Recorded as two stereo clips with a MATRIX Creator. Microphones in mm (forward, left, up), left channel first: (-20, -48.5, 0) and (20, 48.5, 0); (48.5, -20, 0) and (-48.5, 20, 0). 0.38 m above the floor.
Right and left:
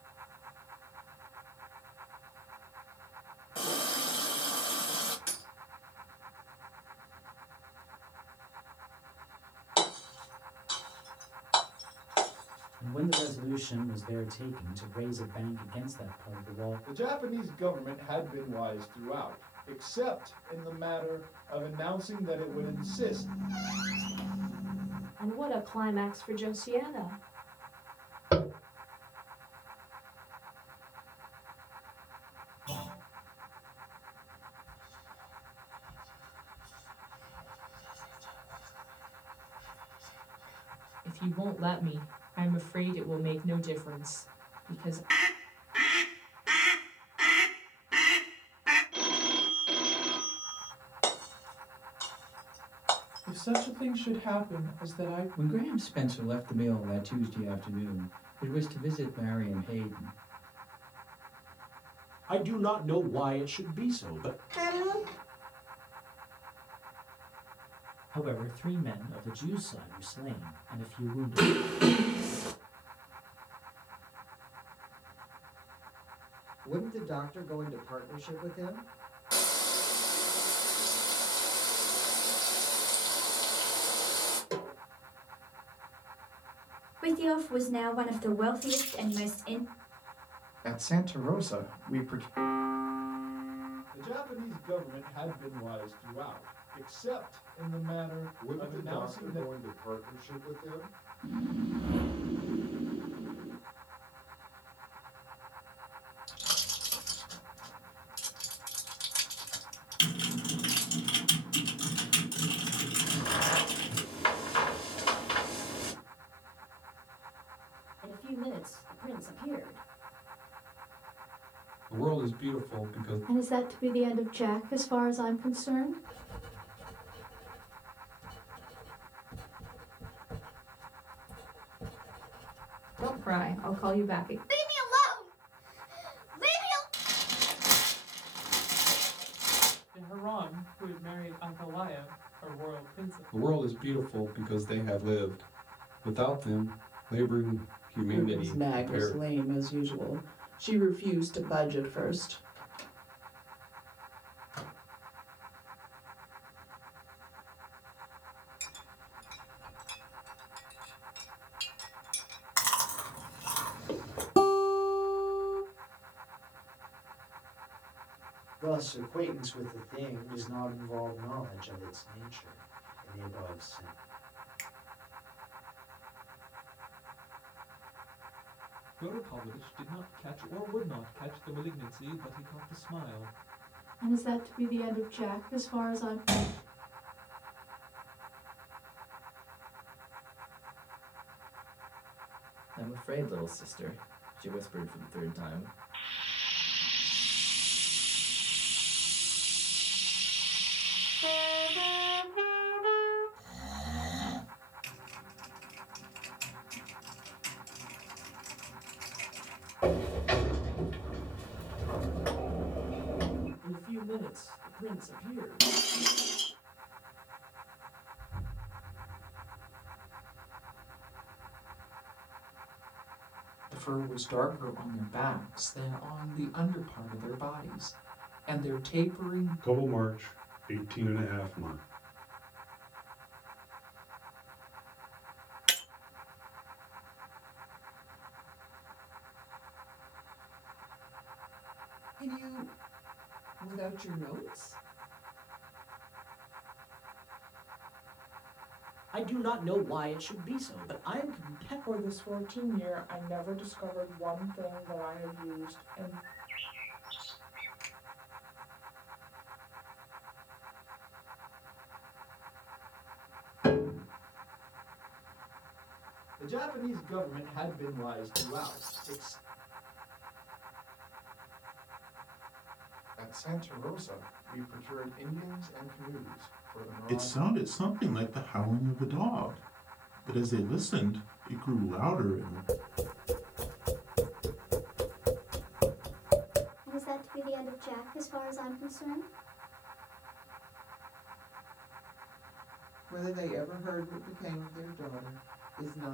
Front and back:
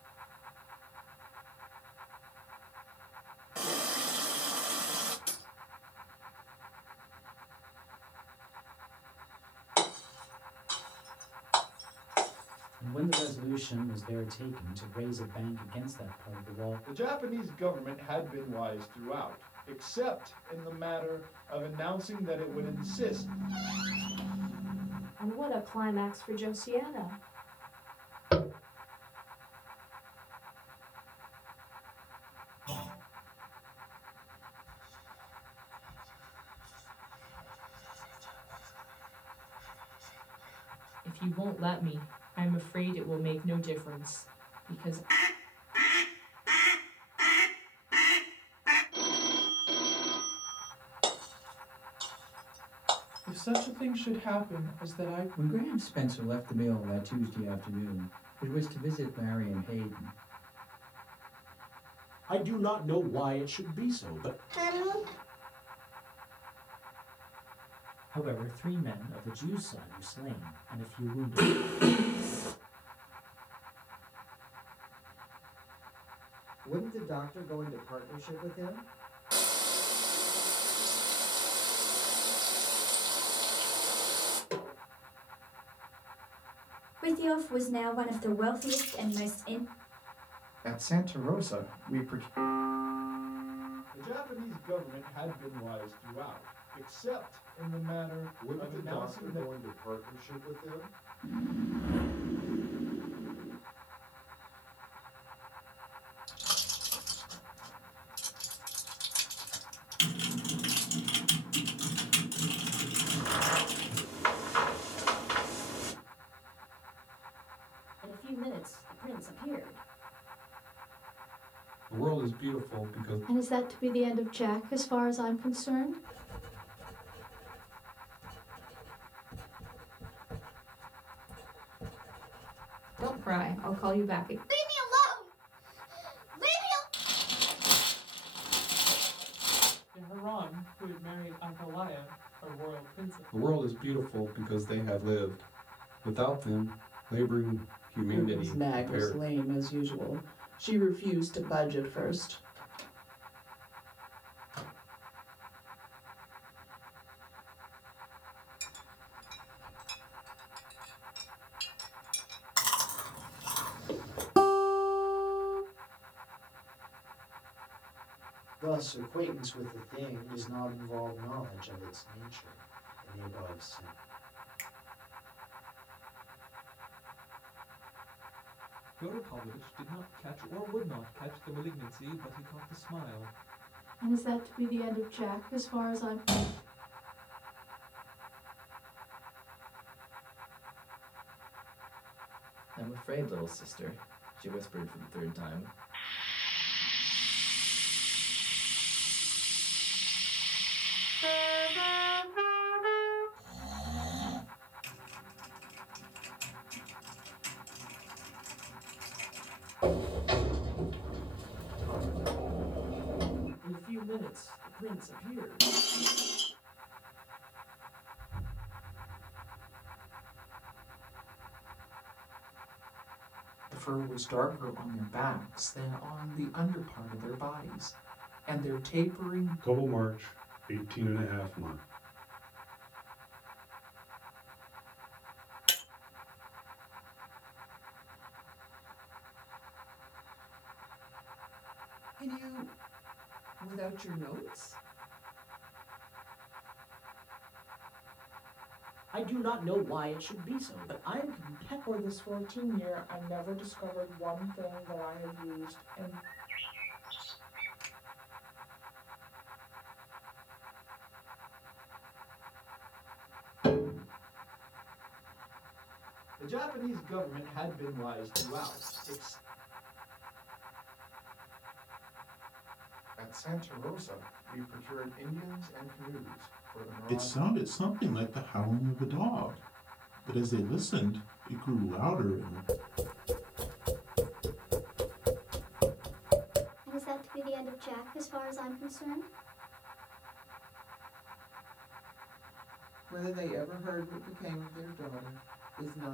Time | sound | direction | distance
3.5 | a running tap | 125° right | 1.0 m
5.3 | a dropped coin | 45° right | 1.6 m
9.8 | hammering | 90° right | 1.3 m
12.8 | a man speaking | 55° left | 1.5 m
16.9 | a man speaking | 80° left | 1.1 m
22.5 | a squeak | 170° right | 0.7 m
25.2 | a woman speaking | 55° right | 1.0 m
28.3 | tapping | 65° left | 1.4 m
32.7 | a clunk | 100° right | 1.1 m
34.7 | whispering | 100° right | 2 m
41.0 | a woman speaking | 35° left | 0.9 m
45.1 | a scream | 10° right | 0.8 m
48.9 | a phone ringing | 15° right | 0.5 m
51.0 | hammering | straight behind | 0.7 m
53.3 | a woman speaking | 80° left | 1.2 m
55.4 | a man speaking | 35° right | 1.2 m
62.3 | a man speaking | 15° right | 1.5 m
64.5 | a child speaking | 120° left | 0.7 m
68.1 | a man speaking | 85° right | 2.0 m
71.4 | throat clearing | 10° right | 0.6 m
76.7 | a man speaking | 25° right | 1.0 m
79.3 | frying | 160° right | 0.6 m
84.5 | a snare drum | 90° left | 1.0 m
87.0 | a woman speaking | 5° right | 1.3 m
88.6 | a splash | 95° right | 2 m
90.6 | a man speaking | 145° left | 0.8 m
92.4 | a piano | 145° left | 0.5 m
93.9 | a man speaking | 75° right | 2 m
98.4 | a man speaking | 110° right | 1.4 m
101.2 | a whoosh | 45° left | 0.6 m
106.3 | a pop | 65° right | 2 m
110.0 | typing on a keyboard | 80° right | 2 m
113.0 | a crack | 85° right | 1.6 m
118.0 | a woman speaking | 80° right | 1.9 m
121.9 | a man speaking | 60° right | 1.8 m
123.3 | a woman speaking | 55° left | 0.8 m
126.0 | writing | 80° right | 1.2 m
133.0 | a woman speaking | 115° right | 1.1 m
134.5 | a shout | 170° right | 1.0 m
136.9 | tearing paper | 10° left | 0.5 m
139.9 | a woman speaking | 50° right | 1.7 m
143.3 | a man speaking | 65° right | 1.9 m
148.1 | a woman speaking | 20° left | 1.1 m
152.6 | a microwave | 160° right | 1.0 m
158.6 | a clink | 50° right | 1.8 m
162.6 | chewing | 50° right | 1.0 m
164.4 | a guitar | 100° right | 1.7 m
168.6 | a man speaking | 55° right | 1.8 m
174.6 | a finger snap | straight behind | 0.6 m
179.0 | a man speaking | 80° right | 1.9 m
184.0 | a woman speaking | 160° right | 1.5 m
186.3 | a gunshot | straight ahead | 0.9 m
192.8 | a man speaking | 40° left | 0.8 m
195.9 | frying | 55° left | 0.5 m
201.2 | a trumpet | 100° right | 1.4 m
203.4 | snoring | 160° left | 0.7 m
204.8 | typing on a keyboard | 60° right | 1.7 m
209.8 | a sliding door | 175° left | 0.8 m
213.6 | a woman speaking | 75° right | 1.6 m
215.6 | breaking glass | 30° right | 1.3 m
218.2 | an explosion | 55° right | 2 m
223.7 | a woman speaking | 85° right | 1.6 m
229.6 | a man speaking | 165° right | 0.9 m
235.7 | breaking glass | 15° right | 0.6 m
242.2 | a woman speaking | 105° right | 2.0 m
249.1 | a man speaking | 160° left | 0.8 m
251.9 | a woman speaking | 5° left | 1.1 m
256.2 | a bird | 35° right | 1.5 m
257.8 | a finger snap | 55° right | 2.5 m
263.6 | a piano | 50° right | 0.8 m
266.4 | a man speaking | 105° right | 1.9 m
268.4 | cutlery clinking | 70° right | 0.9 m
273.2 | a man speaking | 85° right | 1.8 m
277.1 | a man speaking | 15° right | 1.3 m
282.7 | tapping | 175° right | 0.7 m
286.9 | a woman speaking | 120° right | 0.9 m
293.1 | a woman speaking | 150° right | 1.1 m